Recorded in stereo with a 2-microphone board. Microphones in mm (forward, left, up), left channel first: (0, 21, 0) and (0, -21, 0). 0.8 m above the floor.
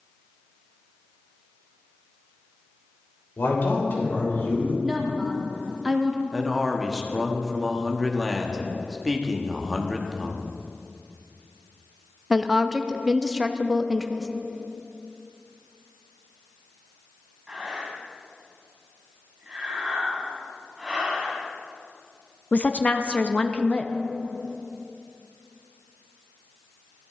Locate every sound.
3.4 s a man speaking: 65° left (ahead or behind), 3 m
4.8 s a woman speaking: 15° right (ahead or behind), 1.6 m
6.3 s a man speaking: 10° right (ahead or behind), 1.1 m
12.3 s a woman speaking: 15° right (ahead or behind), 0.6 m
17.5 s breathing: 25° right (ahead or behind), 3 m
22.5 s a woman speaking: 30° left (ahead or behind), 0.6 m